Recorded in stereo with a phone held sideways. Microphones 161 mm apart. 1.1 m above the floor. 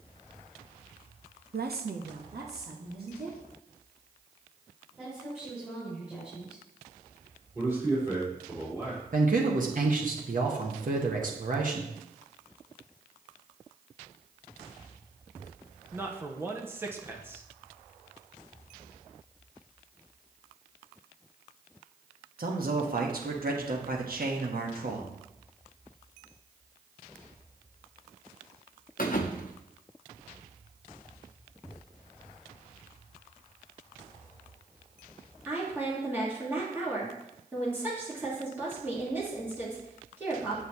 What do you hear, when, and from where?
1.5 s a woman speaking: 70° right (ahead or behind), 0.5 m; by 3.4 s 80° right, 1.8 m
5.0 s a woman speaking: centre (ahead or behind), 3.5 m
7.5 s a man speaking: 15° right (ahead or behind), 3.5 m
9.1 s a man speaking: 60° right (ahead or behind), 1.1 m
15.9 s a man speaking: 15° right (ahead or behind), 0.9 m
22.4 s a man speaking: 65° right (ahead or behind), 1.2 m
29.0 s a thud: 60° left (ahead or behind), 0.8 m
35.5 s a woman speaking: 15° right (ahead or behind), 1.6 m